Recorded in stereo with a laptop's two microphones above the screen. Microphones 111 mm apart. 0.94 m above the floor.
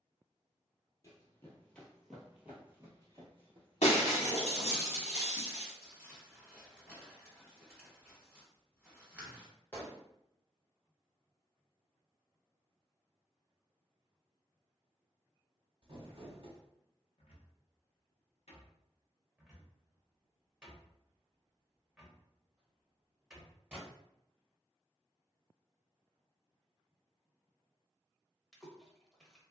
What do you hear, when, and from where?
1.0 s running footsteps: 30° left (ahead or behind), 1.2 m; by 4.4 s 55° right (ahead or behind), 1.5 m
3.8 s breaking glass: 85° left, 1.0 m
5.8 s crumpling: 10° right (ahead or behind), 1.6 m
9.7 s a gunshot: 20° left (ahead or behind), 1.0 m
15.8 s crumpling: 55° right (ahead or behind), 1.1 m
17.2 s a cupboard door: 65° left (ahead or behind), 0.8 m
19.4 s a cupboard door: 10° right (ahead or behind), 1.0 m
23.7 s a gunshot: 10° right (ahead or behind), 1.4 m
28.5 s a splash: 5° left (ahead or behind), 0.7 m